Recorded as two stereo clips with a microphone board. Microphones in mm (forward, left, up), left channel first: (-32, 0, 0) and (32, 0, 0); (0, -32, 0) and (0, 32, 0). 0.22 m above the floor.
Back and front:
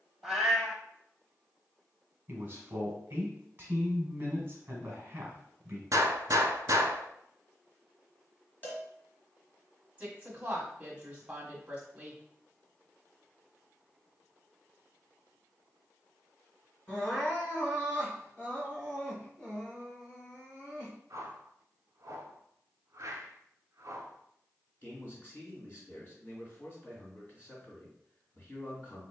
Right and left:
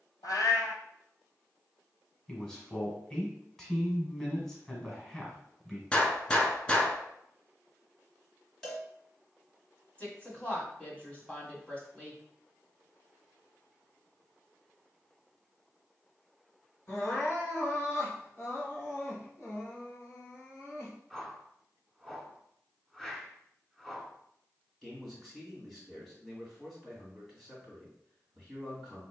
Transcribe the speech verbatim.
He was full eighteen minutes and a half be- Six o'clock, Bibbs responded briskly. The game was exceedingly scarce, and they were forced by hunger to separate. A Huron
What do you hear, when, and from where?
0.2 s a cat meowing: 90° right, 1.0 m
2.3 s a man speaking: 15° right, 1.2 m
5.9 s a gunshot: 20° right, 0.5 m
8.6 s a cowbell: 160° right, 1.3 m
10.0 s a woman speaking: 50° right, 1.2 m
16.9 s crying: 125° right, 1.9 m
21.1 s a whoosh: 5° right, 0.7 m
24.8 s a man speaking: straight behind, 1.9 m